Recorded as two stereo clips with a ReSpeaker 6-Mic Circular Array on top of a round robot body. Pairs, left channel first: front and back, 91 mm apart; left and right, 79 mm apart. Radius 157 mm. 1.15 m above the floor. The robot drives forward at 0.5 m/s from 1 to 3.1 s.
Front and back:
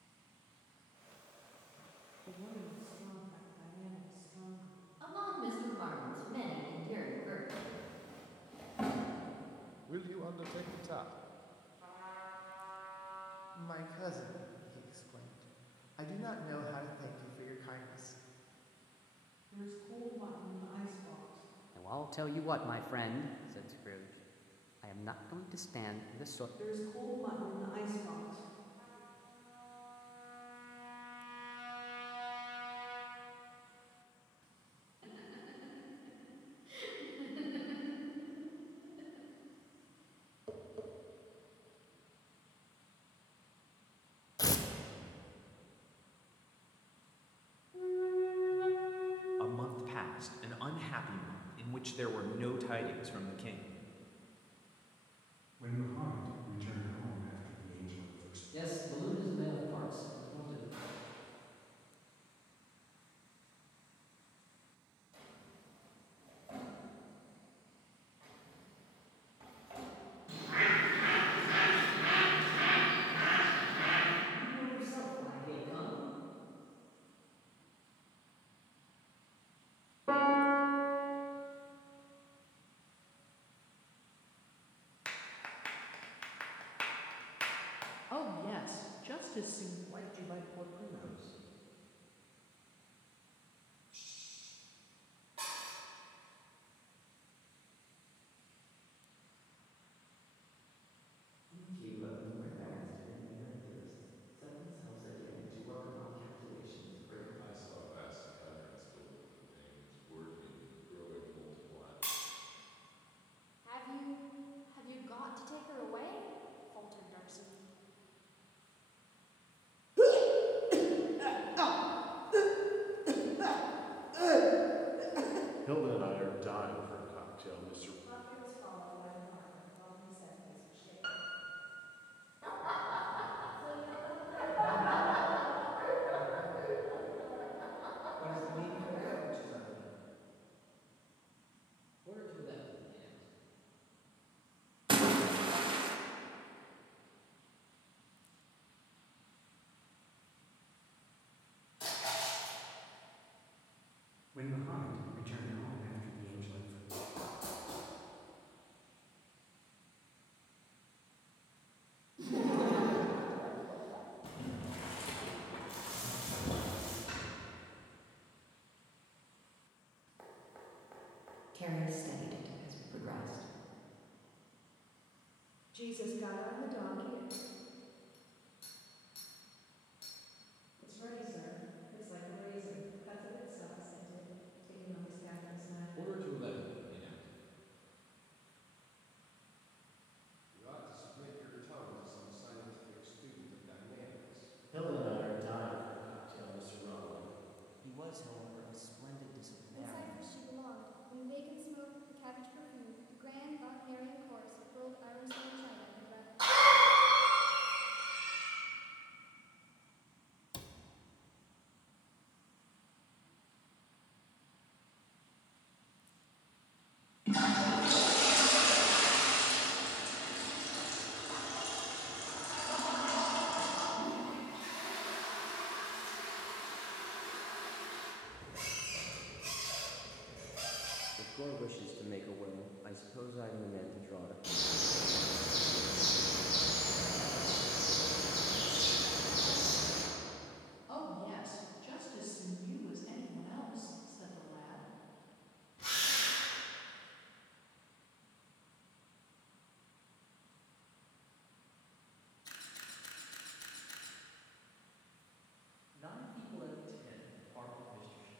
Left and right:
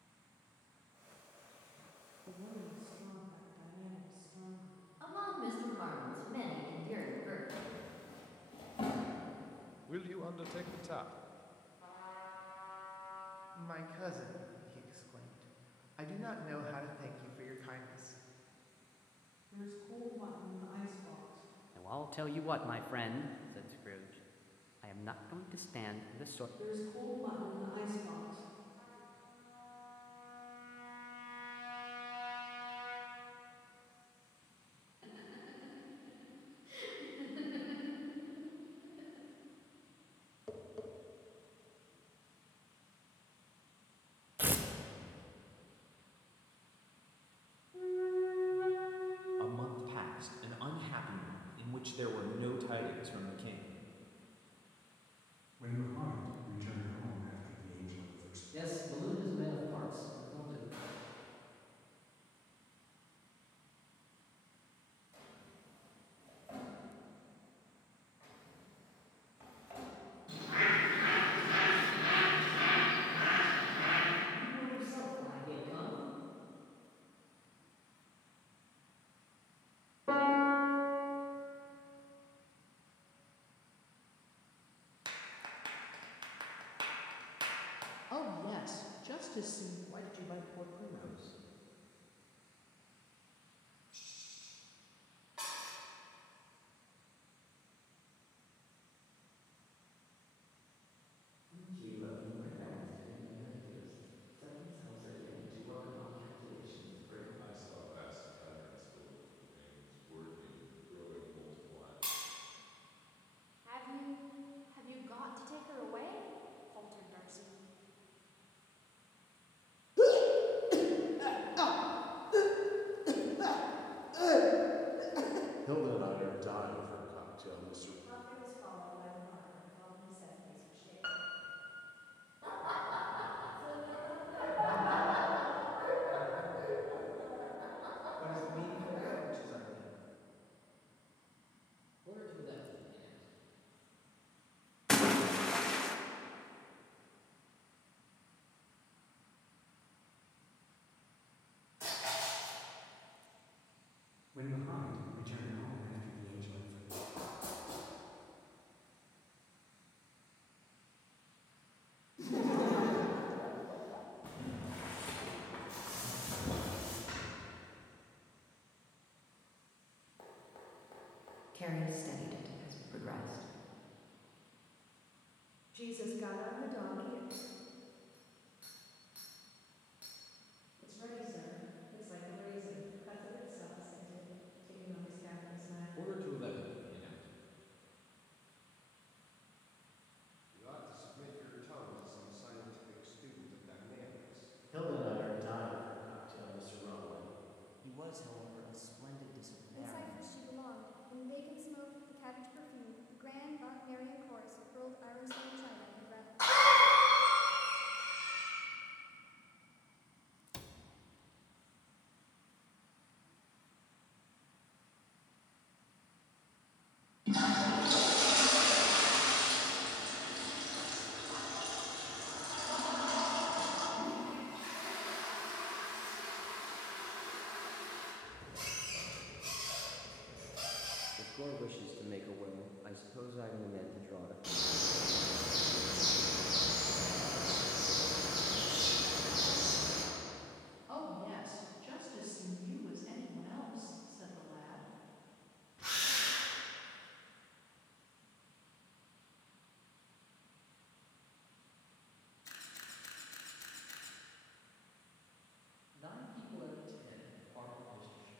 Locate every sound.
2.3 s a woman speaking: 80° right, 0.6 m; by 4.9 s 120° right, 0.7 m
5.0 s a woman speaking: 155° right, 2 m
7.5 s a drawer: 85° left, 0.6 m
9.9 s a man speaking: 175° right, 0.6 m
11.8 s a trumpet: 125° left, 0.7 m
13.6 s a man speaking: 20° right, 0.8 m
19.5 s a woman speaking: 155° right, 1.7 m
21.8 s a man speaking: 35° left, 0.5 m
26.6 s a woman speaking: 80° right, 1.8 m
28.8 s a trumpet: 140° right, 2.0 m
35.0 s laughter: 160° right, 2.5 m
40.5 s tapping: 170° left, 1.1 m
44.4 s tearing paper: 35° right, 0.6 m
47.7 s a flute: 30° left, 0.7 m
49.4 s a man speaking: 85° right, 0.6 m
55.6 s a man speaking: 140° right, 1.8 m
58.5 s a man speaking: 30° right, 2.5 m
60.7 s a gunshot: 155° right, 2 m
65.1 s a drawer: 155° right, 2.5 m
70.3 s a bird: 125° right, 2 m
74.3 s a man speaking: 50° right, 2.5 m
80.1 s a piano: 130° right, 0.9 m
85.0 s a clap: 75° right, 0.7 m
88.1 s a woman speaking: 70° left, 0.6 m
89.9 s a man speaking: 125° left, 0.6 m
93.9 s a bird: 170° left, 1.1 m
95.4 s dishes clattering: 170° right, 1.7 m
101.5 s a man speaking: 45° right, 2.5 m
107.4 s a man speaking: 45° right, 2.5 m
112.0 s breaking glass: 70° right, 2 m
113.7 s a woman speaking: 40° right, 1.1 m
120.0 s a shout: 125° left, 1.2 m
125.7 s a man speaking: 110° right, 1.0 m
128.1 s a woman speaking: straight ahead, 2 m
131.0 s a piano: 160° right, 0.8 m
132.4 s laughter: 100° right, 1.4 m
138.2 s a man speaking: 165° left, 1.6 m
142.1 s a man speaking: 110° right, 1.2 m
144.9 s a splash: 175° left, 0.7 m
151.8 s a splash: 35° right, 2 m
154.3 s a man speaking: 115° right, 1.6 m
156.9 s running footsteps: 25° right, 1.6 m
162.2 s laughter: 140° left, 0.9 m
164.2 s boiling: 20° left, 0.7 m
165.7 s frying: 10° left, 2.5 m
167.1 s snoring: 30° left, 1.0 m
170.2 s dripping: 105° left, 1.1 m
171.5 s a woman speaking: 160° left, 1.2 m
175.7 s a woman speaking: 30° left, 1.4 m
177.3 s a clink: 15° right, 0.9 m
180.8 s a woman speaking: straight ahead, 1.5 m
186.0 s a man speaking: 160° left, 1.0 m
190.5 s a man speaking: 160° right, 1.2 m
194.7 s a man speaking: 165° right, 2.5 m
197.8 s a man speaking: 135° right, 0.9 m
199.8 s a woman speaking: 145° left, 0.8 m
205.3 s a cough: 150° left, 1.7 m
210.5 s a cupboard door: 10° left, 0.5 m
217.3 s a toilet flushing: 65° right, 1.5 m
224.0 s a toilet flushing: 15° right, 0.6 m
228.2 s a squeak: 115° right, 1.6 m
231.2 s a man speaking: 45° right, 0.6 m
234.4 s a bird: 5° right, 0.9 m
240.9 s a woman speaking: 20° right, 1.6 m
245.8 s a drill: 10° right, 2.0 m
252.4 s a camera shutter: 45° left, 0.8 m
255.9 s a man speaking: 120° right, 1.5 m